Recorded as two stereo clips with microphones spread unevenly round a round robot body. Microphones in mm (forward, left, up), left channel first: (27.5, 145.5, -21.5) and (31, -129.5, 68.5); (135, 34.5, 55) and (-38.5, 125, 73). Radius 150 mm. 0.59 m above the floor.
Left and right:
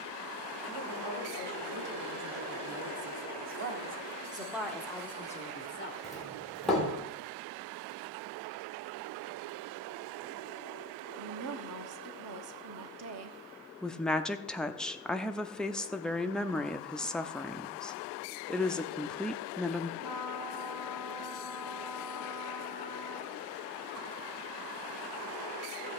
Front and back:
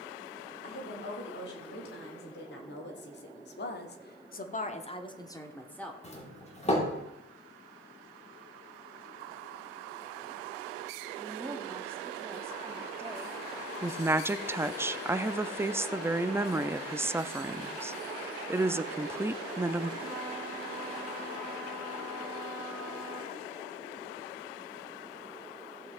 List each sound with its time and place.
0.6 s a woman speaking: 70° right, 3.5 m; by 5.9 s 55° left, 1.8 m
6.0 s a doorbell: 15° left, 3 m
11.2 s a woman speaking: 130° right, 1.0 m
13.8 s a woman speaking: 75° left, 0.6 m
20.0 s a trumpet: 20° right, 4 m